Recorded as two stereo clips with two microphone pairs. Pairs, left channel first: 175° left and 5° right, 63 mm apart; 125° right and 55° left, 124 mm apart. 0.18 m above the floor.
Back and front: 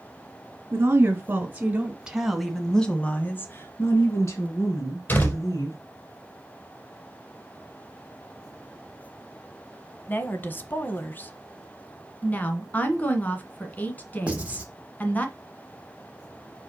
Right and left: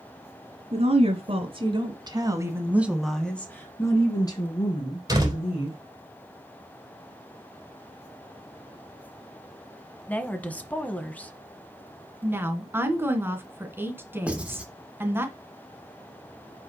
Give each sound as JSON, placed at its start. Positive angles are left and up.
{"t": 0.7, "sound": "a woman speaking", "azimuth_deg": 40, "distance_m": 3.0}
{"t": 5.1, "sound": "a door slam", "azimuth_deg": 115, "distance_m": 4.0}
{"t": 10.1, "sound": "a woman speaking", "azimuth_deg": 170, "distance_m": 1.2}
{"t": 12.2, "sound": "a woman speaking", "azimuth_deg": 120, "distance_m": 1.7}
{"t": 14.3, "sound": "writing", "azimuth_deg": -5, "distance_m": 1.5}